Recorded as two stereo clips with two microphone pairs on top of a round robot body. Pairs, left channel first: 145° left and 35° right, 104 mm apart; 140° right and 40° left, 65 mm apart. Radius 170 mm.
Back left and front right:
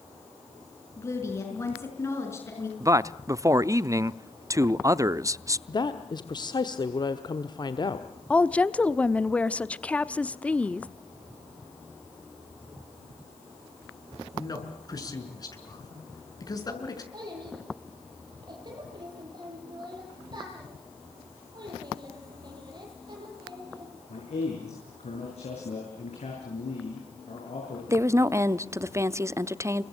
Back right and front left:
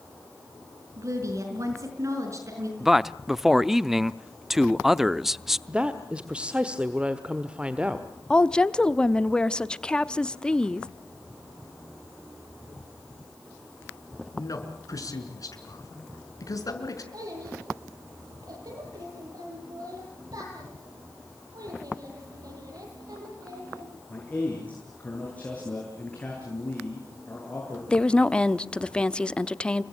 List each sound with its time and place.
1.0 s a woman speaking: 80° left, 5 m
2.8 s a man speaking: 55° right, 0.9 m
5.7 s a woman speaking: 115° left, 1.6 m
8.3 s a woman speaking: 160° right, 1.2 m
14.3 s a man speaking: 165° right, 5.5 m
17.1 s a child speaking: 15° left, 9 m
24.1 s a man speaking: 155° left, 6.5 m
27.9 s a woman speaking: 85° right, 1.1 m